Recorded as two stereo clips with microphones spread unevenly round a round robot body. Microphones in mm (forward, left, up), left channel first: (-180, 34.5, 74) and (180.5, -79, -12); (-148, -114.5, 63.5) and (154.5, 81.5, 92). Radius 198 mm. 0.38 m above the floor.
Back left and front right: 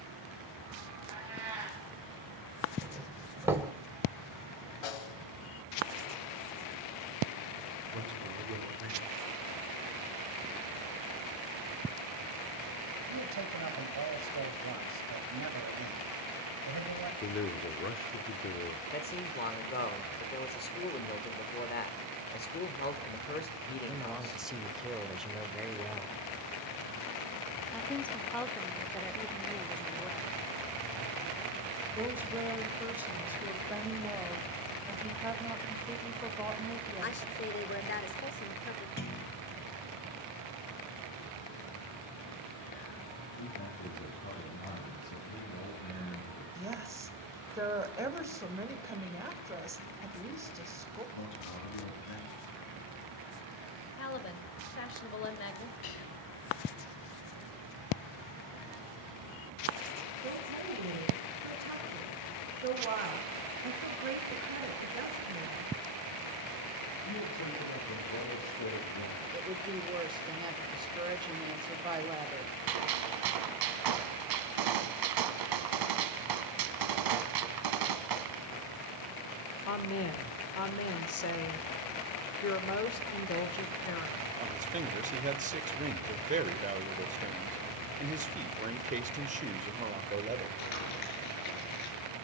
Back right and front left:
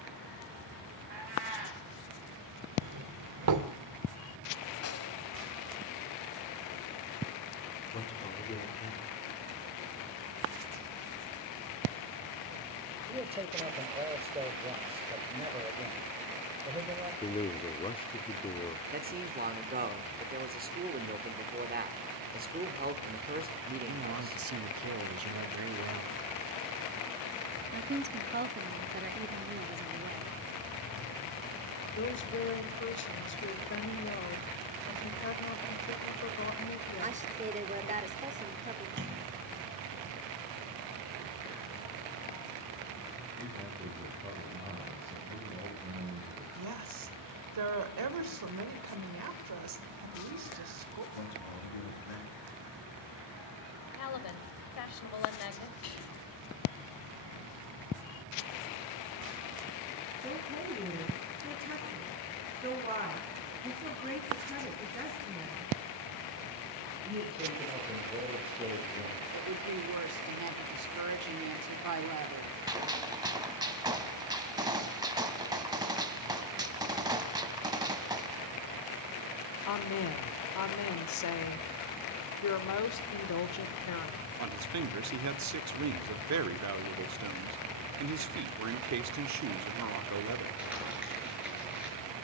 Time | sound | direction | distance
1.1 | a cat meowing | 65° left | 6.5 m
2.8 | a doorbell | 50° left | 1.7 m
4.8 | a snare drum | 160° left | 1.6 m
7.9 | a man speaking | 75° right | 4.5 m
13.1 | a man speaking | 45° right | 2 m
17.2 | a man speaking | 165° right | 0.8 m
18.9 | a man speaking | 90° left | 1.5 m
23.9 | a man speaking | 45° left | 0.9 m
27.7 | a woman speaking | 45° left | 0.8 m
31.9 | a woman speaking | 95° right | 1.9 m
37.0 | a woman speaking | 100° left | 0.9 m
39.0 | a clunk | 95° left | 1.0 m
43.4 | a man speaking | 110° left | 8 m
46.5 | a woman speaking | 55° left | 2 m
51.1 | a man speaking | 170° right | 6 m
54.0 | a woman speaking | 135° right | 2 m
55.8 | whispering | 165° left | 3.5 m
60.2 | a woman speaking | 40° right | 5 m
67.0 | a man speaking | 110° left | 9 m
69.3 | a woman speaking | 40° left | 1.6 m
72.7 | a gunshot | 50° right | 1.5 m
79.7 | a woman speaking | 140° right | 1.2 m
84.4 | a man speaking | 20° left | 1.1 m
90.6 | crumpling | 120° left | 8 m